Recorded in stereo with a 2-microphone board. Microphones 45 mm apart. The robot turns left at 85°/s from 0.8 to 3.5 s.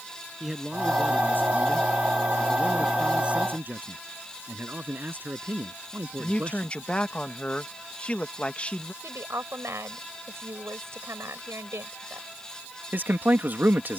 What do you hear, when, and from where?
0.4 s a man speaking: 175° right; by 6.8 s 45° right
6.2 s a man speaking: 30° left (ahead or behind)
9.0 s a woman speaking: 80° right
12.9 s a man speaking: 45° right (ahead or behind)